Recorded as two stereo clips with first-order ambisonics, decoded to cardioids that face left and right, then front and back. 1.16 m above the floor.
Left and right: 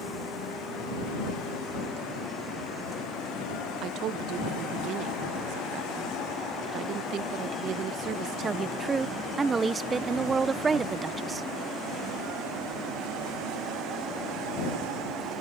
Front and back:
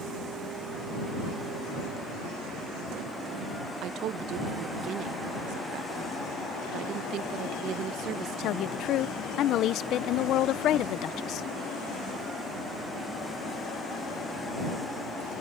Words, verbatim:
I told the Duke at the beginning. I didn't think that I could be of any service. Tell you the truth, I'm the least bit in the world afraid of the Duchess.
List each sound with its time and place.
3.8 s a woman speaking: 135° right
8.4 s a woman speaking: 20° right